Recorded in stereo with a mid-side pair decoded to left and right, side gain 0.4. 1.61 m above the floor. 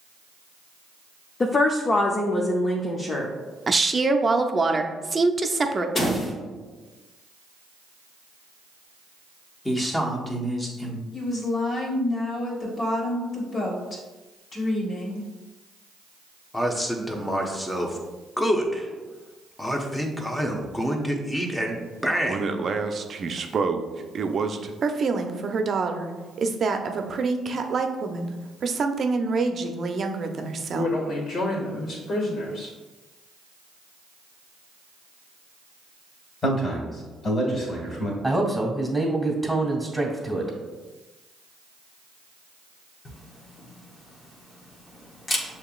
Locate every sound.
1.4 s a woman speaking: 35° left, 0.7 m
3.7 s a woman speaking: 25° right, 0.6 m
6.0 s a door slam: 50° left, 1.5 m
9.7 s a man speaking: 15° left, 1.4 m
11.1 s a woman speaking: 50° left, 1.9 m
16.5 s a man speaking: 15° left, 1.0 m
22.3 s a man speaking: 50° right, 0.5 m
24.8 s a woman speaking: 50° right, 0.6 m
30.7 s a woman speaking: 70° left, 2.0 m
36.4 s a man speaking: 35° left, 1.9 m
38.2 s a man speaking: 5° left, 1.9 m
43.0 s a camera shutter: 35° left, 1.3 m